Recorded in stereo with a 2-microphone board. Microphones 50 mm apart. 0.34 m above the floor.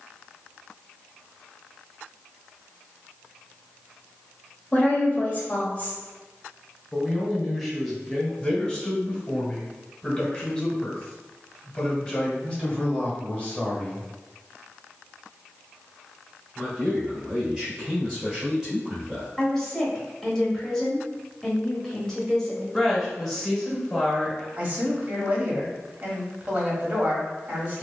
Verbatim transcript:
What are your voice faults? Well, we only knew she was again. There stood before me productions of Earth, but a giant. Mister Verloc was sorry. My dear young lady, she came especially to confess. I was sick and in prison, and you came to visit me. Reg was seasoned flour. I soon cleared away here, and pulling up the door, found a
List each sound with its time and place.
4.7 s a woman speaking: 30° left (ahead or behind), 1.4 m
6.9 s a man speaking: 5° left (ahead or behind), 1.1 m
8.4 s a man speaking: 25° left (ahead or behind), 1.9 m
12.4 s a man speaking: 25° left (ahead or behind), 1.6 m
16.6 s a man speaking: 15° right (ahead or behind), 1.5 m
19.4 s a woman speaking: 10° left (ahead or behind), 1.2 m
22.7 s a woman speaking: 5° left (ahead or behind), 1.2 m
24.5 s a man speaking: 25° right (ahead or behind), 1.4 m